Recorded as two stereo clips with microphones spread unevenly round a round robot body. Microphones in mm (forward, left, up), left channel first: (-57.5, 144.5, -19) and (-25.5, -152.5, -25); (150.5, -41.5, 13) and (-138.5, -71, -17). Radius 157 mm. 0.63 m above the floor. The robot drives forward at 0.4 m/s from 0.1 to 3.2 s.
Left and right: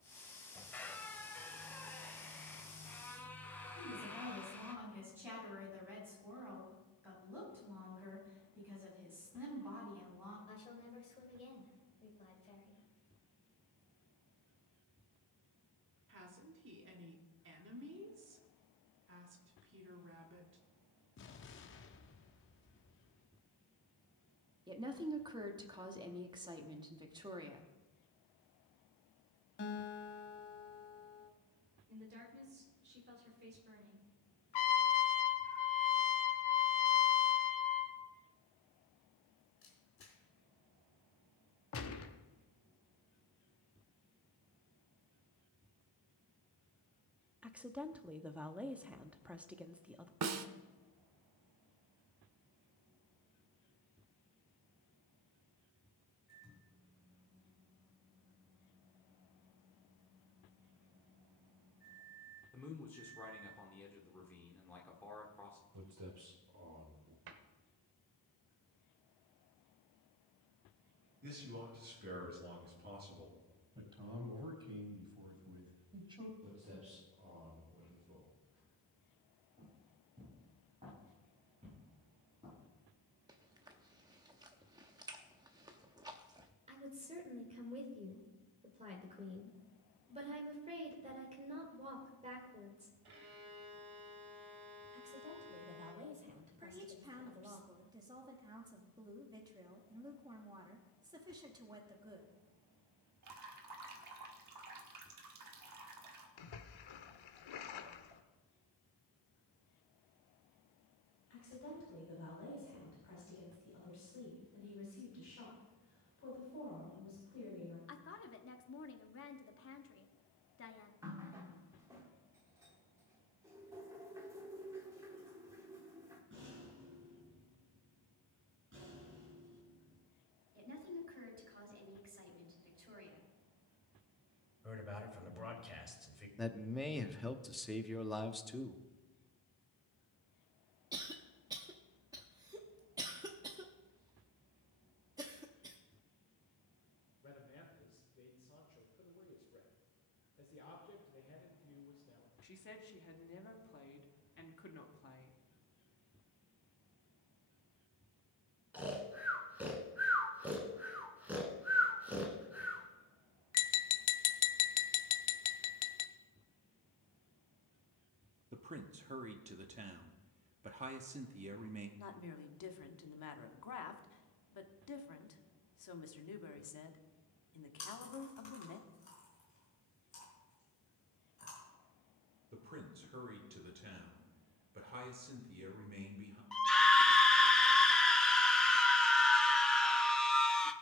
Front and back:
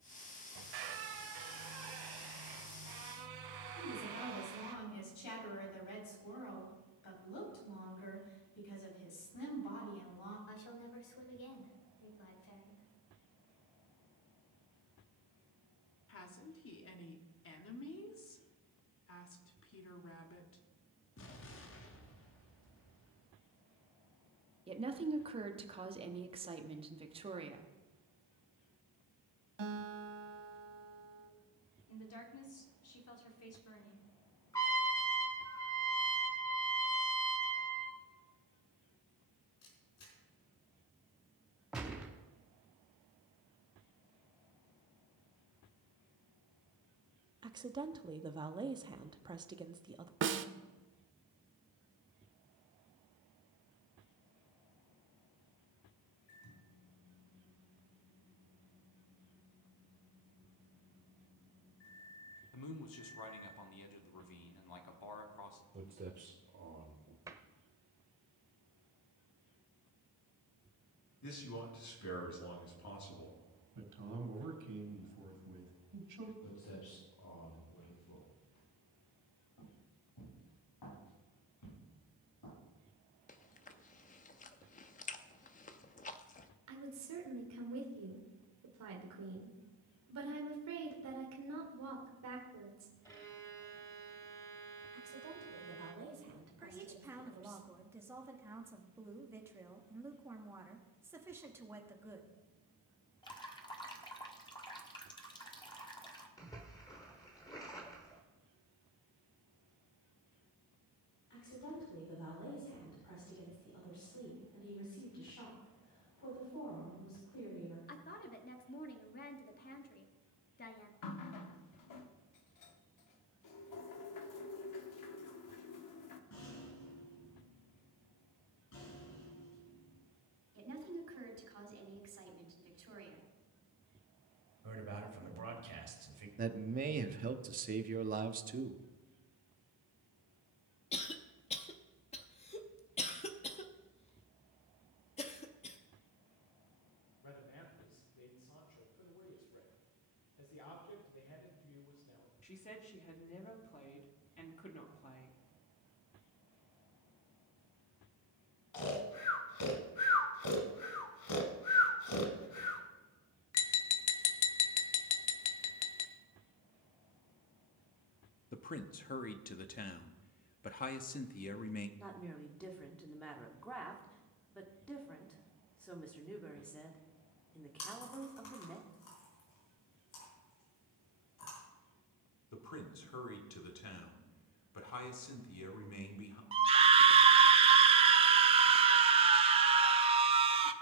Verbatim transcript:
He's about as long as Chatterer the red squirrel, but looked longer because of his slim body and long... I shall never swim again, replied Fairy. Hasn't he any enemies? Asked Peter Rabbit. Yet nothing occurred to cause any excitement in Victoria. In the darkness, she felt her face burning. Accidentally, the valet's hand pressed against the other. The moon was just riding up on the edge of the ravine, and like a bar across... Footsteps on... This you ought to spare as long as possible. But Tom overcame forthwith and choked. Footsteps on wooden floor. I would certainly come with you, replied the Queen. But I am afraid that I cannot walk backwards. Accidentally, the valet's hand. For each pound of logwood, dissolve an ounce of blue vitriol in lukewarm water, sufficient to wet the good. Accidentally, the valet's hand pressed against the other's sleeve, and he received a shock, for the forearm was clearly... I thought of it next morning and ran to the pantry. Diane. Yet nothing occurred to cause any excitement in Victoria. Heard about it from the broadcasts. That may have helped to save your lives too. She said she had never played and could not play. The prince hurried to the town, but Hyacinthia remained not merely different in the matter of graft, but different, so Mister Newberry said, in the caliber of the men. The prince hurried to the town, but Hyacinthia remained behind.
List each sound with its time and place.
0.6 s a squeak: straight behind, 0.6 m
3.8 s a woman speaking: straight ahead, 5 m
10.5 s a woman speaking: 25° left, 2.5 m
16.1 s a woman speaking: 35° right, 1.3 m
21.2 s an explosion: 50° left, 0.7 m
24.7 s a woman speaking: 140° right, 1.0 m
29.6 s a guitar: 150° left, 1.2 m
31.9 s a woman speaking: 30° right, 1.9 m
34.5 s a trumpet: 85° left, 3 m
39.6 s a camera shutter: 40° left, 4.5 m
41.7 s a gunshot: 105° left, 1.0 m
47.4 s a woman speaking: 160° right, 0.6 m
50.2 s a snare drum: 120° right, 0.8 m
56.3 s a microwave: 5° left, 3.5 m
62.5 s a man speaking: 15° left, 1.3 m
65.7 s footsteps: 105° right, 3 m; by 67.2 s 145° right, 3.5 m
67.3 s a cupboard door: 95° right, 1.0 m
71.2 s a man speaking: 25° right, 4 m
73.8 s a man speaking: 160° right, 3.5 m
76.4 s footsteps: 15° right, 6 m; by 82.6 s 10° right, 14.5 m
83.3 s chewing: 30° right, 0.5 m
86.7 s a woman speaking: 150° right, 1.8 m
93.0 s a violin: 75° right, 3 m
94.9 s a woman speaking: 150° right, 2.5 m
96.6 s a woman speaking: 130° right, 1.2 m
103.2 s dripping: 70° right, 1.5 m
106.4 s a splash: 85° left, 1.0 m
111.3 s a woman speaking: 40° left, 4.5 m
117.9 s a woman speaking: 60° left, 0.8 m
121.0 s a running tap: 5° right, 1.0 m
126.3 s a rattle: 25° right, 6 m
130.5 s a woman speaking: 145° right, 4 m
134.6 s a man speaking: 170° right, 3.5 m
136.4 s a man speaking: 170° right, 0.7 m
140.9 s a cough: 35° right, 0.6 m
147.2 s a man speaking: 35° left, 1.5 m
152.4 s a woman speaking: 70° left, 1.1 m
158.7 s snoring: straight ahead, 1.5 m
163.5 s tapping: 55° left, 0.5 m
168.5 s a man speaking: 40° right, 0.6 m
172.0 s a woman speaking: 95° left, 1.1 m
177.8 s chewing: 30° left, 4.5 m
182.5 s a man speaking: 25° right, 1.5 m
186.5 s a scream: 175° right, 0.6 m